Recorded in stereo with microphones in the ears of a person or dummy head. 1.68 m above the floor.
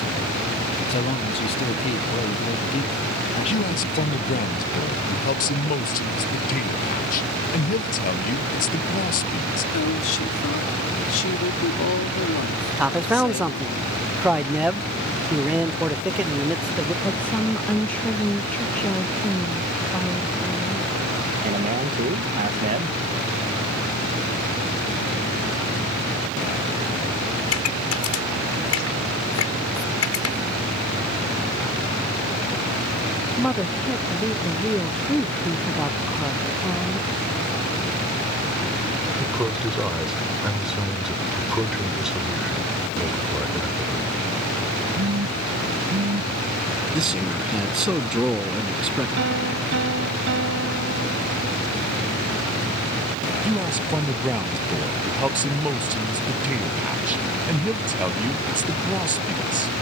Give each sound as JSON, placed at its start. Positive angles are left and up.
{"t": 0.9, "sound": "a man speaking", "side_deg": 25}
{"t": 3.5, "sound": "a man speaking", "side_deg": 50}
{"t": 9.7, "sound": "a woman speaking", "side_deg": 80}
{"t": 12.8, "sound": "a man speaking", "side_deg": -10}
{"t": 17.0, "sound": "a woman speaking", "side_deg": 0}
{"t": 21.4, "sound": "a man speaking", "side_deg": -35}
{"t": 27.5, "sound": "a pop", "side_deg": 65}
{"t": 33.4, "sound": "a woman speaking", "side_deg": 0}
{"t": 39.2, "sound": "a man speaking", "side_deg": -5}
{"t": 45.0, "sound": "a phone buzzing", "side_deg": -75}
{"t": 46.9, "sound": "a man speaking", "side_deg": -5}
{"t": 49.2, "sound": "a piano", "side_deg": -75}
{"t": 53.4, "sound": "a man speaking", "side_deg": -10}